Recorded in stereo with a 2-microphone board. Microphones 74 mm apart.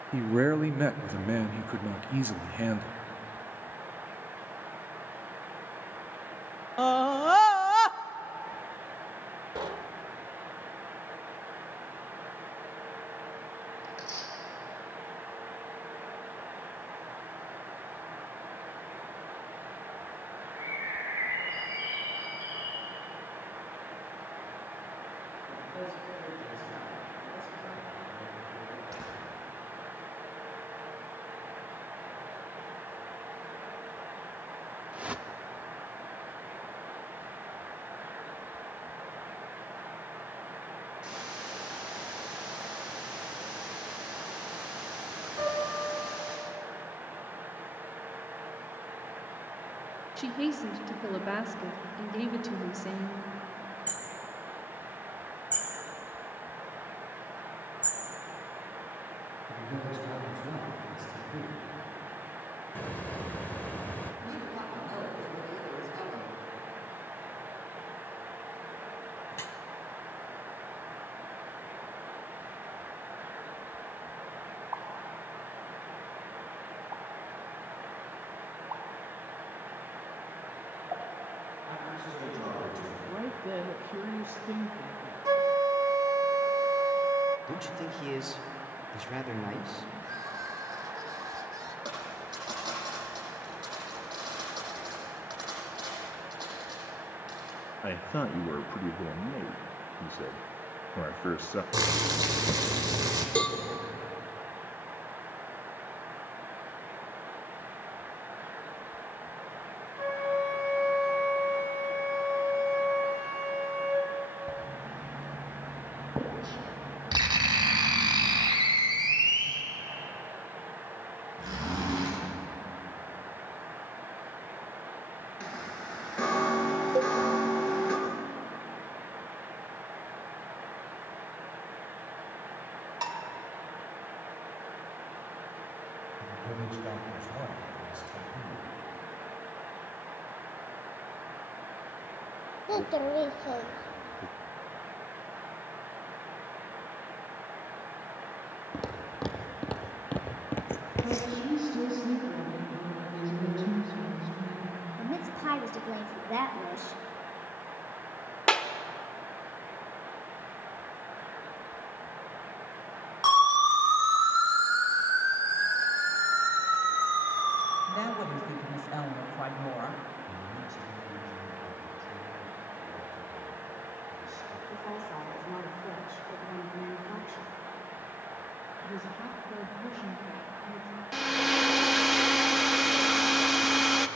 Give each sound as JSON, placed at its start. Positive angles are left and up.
{"t": 0.1, "sound": "a man speaking", "side_deg": -25, "distance_m": 0.6}
{"t": 6.8, "sound": "a scream", "side_deg": 5, "distance_m": 0.5}
{"t": 9.6, "sound": "knocking", "side_deg": -75, "distance_m": 1.2}
{"t": 13.8, "sound": "tearing paper", "side_deg": 35, "distance_m": 4.0}
{"t": 20.6, "sound": "a bird", "side_deg": -45, "distance_m": 6.0}
{"t": 25.5, "sound": "a man speaking", "side_deg": -30, "distance_m": 9.0}
{"t": 28.9, "sound": "snoring", "side_deg": -45, "distance_m": 7.0}
{"t": 34.9, "sound": "a whoosh", "side_deg": -20, "distance_m": 0.7}
{"t": 41.0, "sound": "a hiss", "side_deg": -10, "distance_m": 7.5}
{"t": 45.4, "sound": "a piano", "side_deg": -65, "distance_m": 6.5}
{"t": 50.2, "sound": "a woman speaking", "side_deg": 0, "distance_m": 1.5}
{"t": 53.9, "sound": "hammering", "side_deg": 20, "distance_m": 4.0}
{"t": 59.5, "sound": "a man speaking", "side_deg": -85, "distance_m": 8.0}
{"t": 62.8, "sound": "a hiss", "side_deg": 25, "distance_m": 1.0}
{"t": 64.2, "sound": "a woman speaking", "side_deg": -45, "distance_m": 6.5}
{"t": 69.3, "sound": "dripping", "side_deg": 35, "distance_m": 1.0}
{"t": 74.7, "sound": "a pop", "side_deg": -50, "distance_m": 3.0}
{"t": 81.7, "sound": "a man speaking", "side_deg": -80, "distance_m": 6.5}
{"t": 83.1, "sound": "a woman speaking", "side_deg": -30, "distance_m": 0.9}
{"t": 85.2, "sound": "a flute", "side_deg": -55, "distance_m": 0.6}
{"t": 87.5, "sound": "a man speaking", "side_deg": -5, "distance_m": 1.7}
{"t": 90.0, "sound": "crying", "side_deg": -55, "distance_m": 1.9}
{"t": 91.8, "sound": "a dropped coin", "side_deg": -85, "distance_m": 8.0}
{"t": 97.8, "sound": "a man speaking", "side_deg": 25, "distance_m": 0.6}
{"t": 101.7, "sound": "boiling", "side_deg": -60, "distance_m": 2.5}
{"t": 103.3, "sound": "a cowbell", "side_deg": 20, "distance_m": 1.8}
{"t": 110.0, "sound": "a flute", "side_deg": -30, "distance_m": 7.5}
{"t": 114.5, "sound": "writing", "side_deg": -85, "distance_m": 2.5}
{"t": 121.4, "sound": "a zipper", "side_deg": -70, "distance_m": 8.5}
{"t": 125.4, "sound": "a chime", "side_deg": 15, "distance_m": 6.0}
{"t": 127.0, "sound": "a cowbell", "side_deg": -55, "distance_m": 0.7}
{"t": 133.0, "sound": "dishes clattering", "side_deg": -65, "distance_m": 2.0}
{"t": 136.2, "sound": "a man speaking", "side_deg": -15, "distance_m": 4.0}
{"t": 142.7, "sound": "a child speaking", "side_deg": 65, "distance_m": 0.6}
{"t": 148.7, "sound": "footsteps", "side_deg": 5, "distance_m": 1.9}
{"t": 151.0, "sound": "a woman speaking", "side_deg": -75, "distance_m": 7.5}
{"t": 155.0, "sound": "a woman speaking", "side_deg": -35, "distance_m": 1.6}
{"t": 158.5, "sound": "a clap", "side_deg": 15, "distance_m": 1.1}
{"t": 163.2, "sound": "a siren", "side_deg": -55, "distance_m": 4.5}
{"t": 167.9, "sound": "a woman speaking", "side_deg": 40, "distance_m": 2.5}
{"t": 170.3, "sound": "a man speaking", "side_deg": -50, "distance_m": 4.5}
{"t": 174.7, "sound": "a woman speaking", "side_deg": 30, "distance_m": 2.5}
{"t": 178.8, "sound": "a woman speaking", "side_deg": -5, "distance_m": 1.5}
{"t": 181.1, "sound": "a hair dryer", "side_deg": -5, "distance_m": 1.1}